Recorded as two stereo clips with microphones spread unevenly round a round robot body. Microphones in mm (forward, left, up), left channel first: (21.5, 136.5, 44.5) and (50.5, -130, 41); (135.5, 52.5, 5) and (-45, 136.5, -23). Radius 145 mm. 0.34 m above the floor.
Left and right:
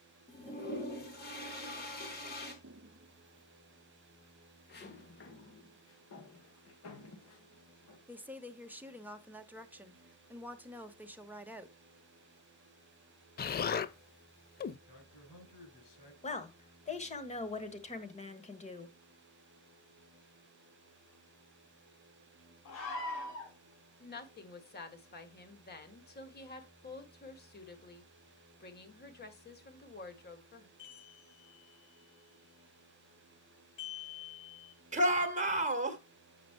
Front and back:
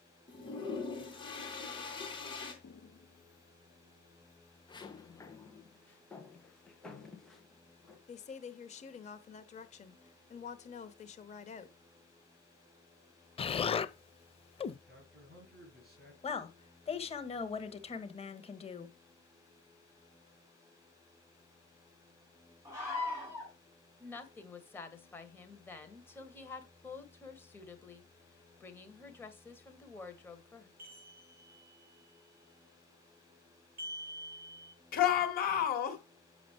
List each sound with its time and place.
0.3 s a toilet flushing: 45° left, 4.5 m
2.6 s footsteps: 35° right, 0.9 m; by 8.0 s 65° left, 3.5 m
8.1 s a woman speaking: 10° right, 0.9 m
13.4 s an explosion: 40° left, 0.6 m
14.9 s a man speaking: 120° left, 6 m
16.2 s a woman speaking: 35° left, 1.6 m
22.6 s a scream: 85° left, 4 m
24.0 s a woman speaking: 60° left, 1.9 m
30.8 s a chime: 115° left, 6.5 m
34.9 s a shout: 45° right, 1.7 m